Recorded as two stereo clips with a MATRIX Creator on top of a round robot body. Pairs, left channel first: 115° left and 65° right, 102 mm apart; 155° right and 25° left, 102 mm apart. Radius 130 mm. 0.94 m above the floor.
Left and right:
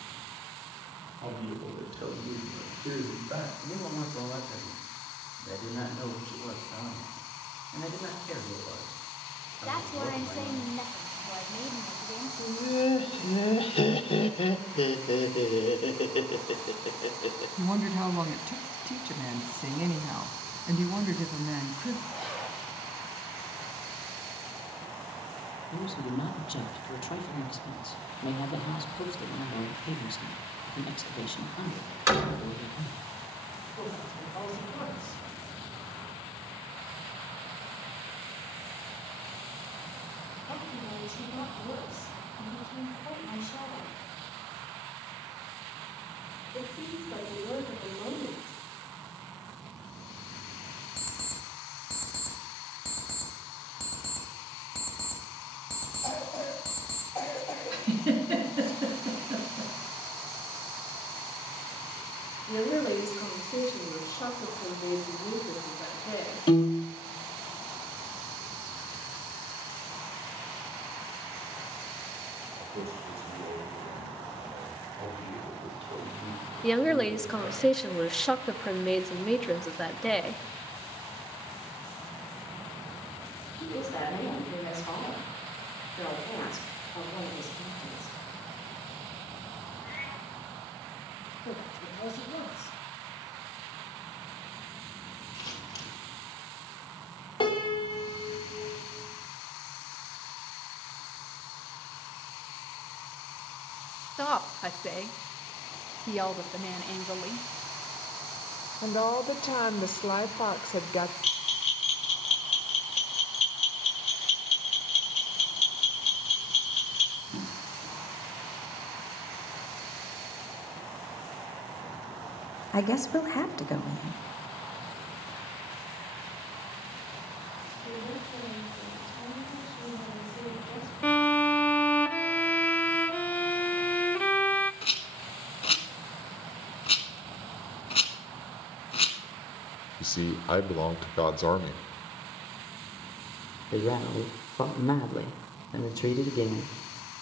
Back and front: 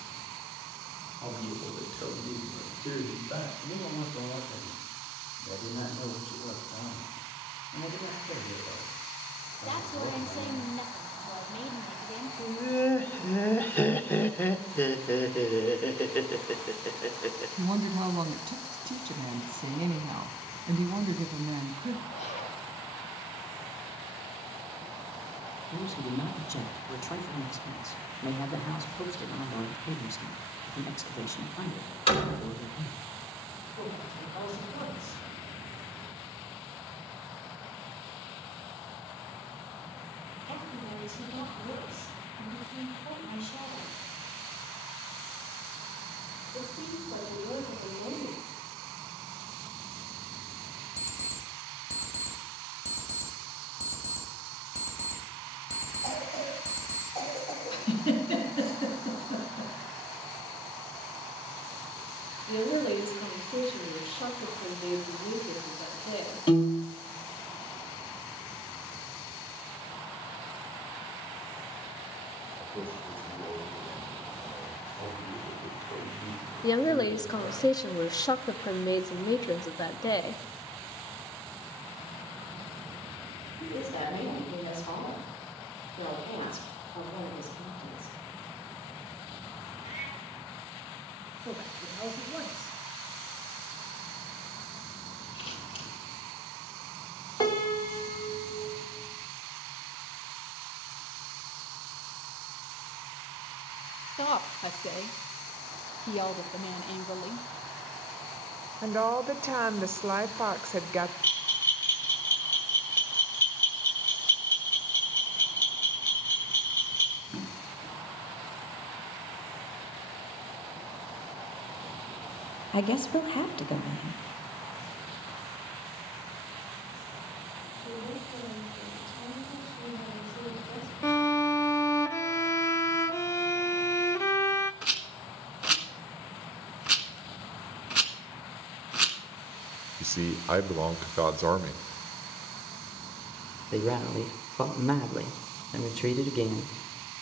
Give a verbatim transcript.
I'll be able to tell you a serious fact. No one was all I tell you. I did not know what you were telling me. And I did not care who it was. That's why I'm saying nothing. So I've made an evidence. He wondered how long it took to teach a man to sing anyhow. And he wondered if a man could. Those who do not object for a trifling expense may have the house posted on a large paving stamp. An excavation under or behind. Well, that's what house it was. After that, she got worse and became quite my shadow. It seems like the work of the Lord. Yeah, really, this conversation would have shocked the pervasive waitress of that day. The younger lady's conversation would have shocked the primaids and matrons of that day. Who is that man who has fallen? Carol asked of one of his captains. Well, that's what house it was. Stop, I say, he yelled at the man angrily. And all the time the sly fox had got... I guess we'll have to go in. She just realized that the time that she had received just... You see, I belong to God's army. They rallied, fought madly, and retreated again.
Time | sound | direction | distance
1.2 | a man speaking | 55° right | 2.5 m
3.6 | a man speaking | 170° right | 3 m
9.7 | a woman speaking | 175° right | 2.0 m
12.4 | laughter | 130° left | 0.9 m
17.6 | a woman speaking | 10° right | 1.0 m
22.1 | a zipper | 150° right | 1.4 m
25.7 | a man speaking | 140° left | 1.2 m
32.1 | a door slam | 130° right | 3.5 m
33.8 | a man speaking | 170° right | 5 m
40.5 | a woman speaking | 175° right | 5 m
46.5 | a woman speaking | 165° right | 4 m
51.0 | an alarm clock | 165° right | 2.5 m
56.0 | a cough | 170° right | 4.5 m
57.7 | a giggle | 115° right | 3 m
62.5 | a woman speaking | 175° left | 3.5 m
66.5 | a piano | 160° left | 0.9 m
72.6 | a man speaking | 50° right | 5 m
75.0 | a man speaking | 95° right | 4 m
76.6 | a woman speaking | 160° right | 0.9 m
83.6 | a woman speaking | 175° left | 4 m
89.8 | a cat meowing | 165° right | 3.5 m
91.5 | a man speaking | 115° left | 2.5 m
95.3 | scissors | 170° left | 5.5 m
97.4 | a piano | 150° left | 1.9 m
104.2 | a woman speaking | 165° right | 0.8 m
108.8 | a woman speaking | 90° left | 0.6 m
111.2 | a bell | 130° left | 1.8 m
117.3 | a drawer | 60° right | 7 m
122.7 | a woman speaking | 170° left | 1.0 m
127.8 | a woman speaking | 160° left | 4 m
131.0 | a violin | 175° left | 0.7 m
134.8 | a rattle | 105° left | 1.5 m
140.0 | a man speaking | 85° left | 0.6 m
143.7 | a man speaking | 115° left | 0.9 m